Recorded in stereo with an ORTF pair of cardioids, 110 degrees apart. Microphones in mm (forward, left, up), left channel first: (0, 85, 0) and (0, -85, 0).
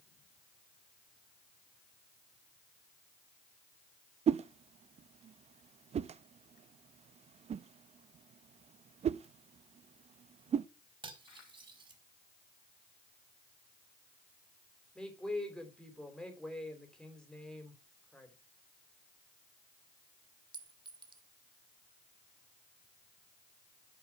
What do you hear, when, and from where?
4.3 s a whoosh: 40° right, 0.6 m
11.0 s cutlery clinking: 25° right, 4.5 m
14.9 s a woman speaking: 5° left, 3 m
20.5 s a clink: 30° right, 1.2 m